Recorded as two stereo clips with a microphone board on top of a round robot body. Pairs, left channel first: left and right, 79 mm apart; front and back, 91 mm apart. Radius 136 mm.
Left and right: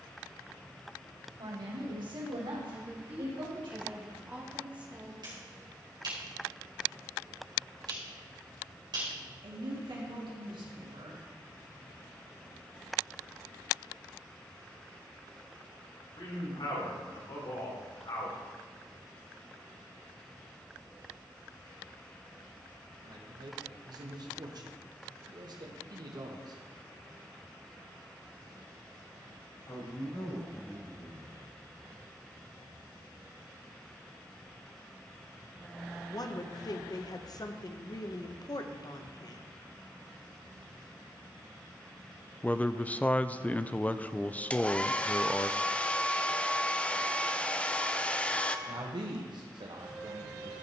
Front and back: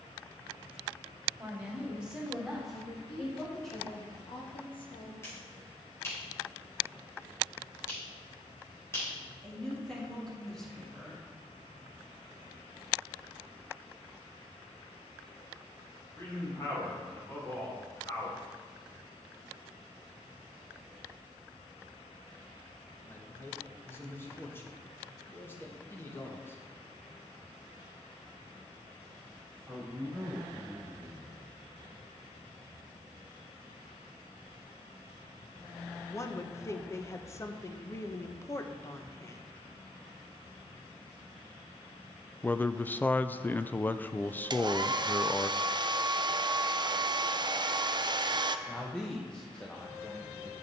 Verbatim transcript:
Well, simple enough. In open travel, often start a newfangled newspaper. Green power, above all, power. My hope is a misfortune. Let's get any gods. How do you know it? One would think they had something really important on hand. Whether besides the intellectual soul there are... Now these, said I,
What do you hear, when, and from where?
1.4 s a woman speaking: 110° right, 2.5 m; by 3.7 s 85° right, 4.5 m
2.7 s a woman speaking: 20° right, 2 m
5.2 s a finger snap: 65° right, 4 m
9.4 s a woman speaking: 85° right, 3 m
16.2 s a man speaking: 60° left, 3 m
23.0 s a man speaking: 65° right, 1.6 m
29.7 s a man speaking: 90° left, 4.5 m
36.1 s a woman speaking: 55° left, 1.0 m
42.4 s a man speaking: 45° left, 0.5 m
44.5 s a hair dryer: 160° left, 0.6 m
48.7 s a man speaking: 80° right, 1.1 m